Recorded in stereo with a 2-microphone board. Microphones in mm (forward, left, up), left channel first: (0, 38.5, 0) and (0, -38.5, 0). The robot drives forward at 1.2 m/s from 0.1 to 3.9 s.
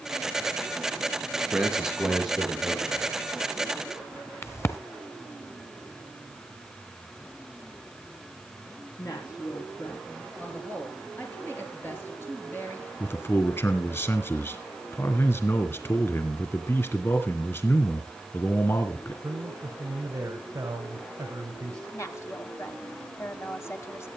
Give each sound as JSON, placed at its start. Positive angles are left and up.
{"t": 1.5, "sound": "a man speaking", "side_deg": -10, "distance_m": 4.0}
{"t": 4.4, "sound": "a crack", "side_deg": 35, "distance_m": 1.1}
{"t": 9.0, "sound": "a woman speaking", "side_deg": 55, "distance_m": 4.0}
{"t": 10.4, "sound": "a man speaking", "side_deg": 30, "distance_m": 4.0}
{"t": 13.0, "sound": "a man speaking", "side_deg": 30, "distance_m": 2.0}
{"t": 19.2, "sound": "a man speaking", "side_deg": -40, "distance_m": 2.5}
{"t": 21.9, "sound": "a woman speaking", "side_deg": 35, "distance_m": 1.7}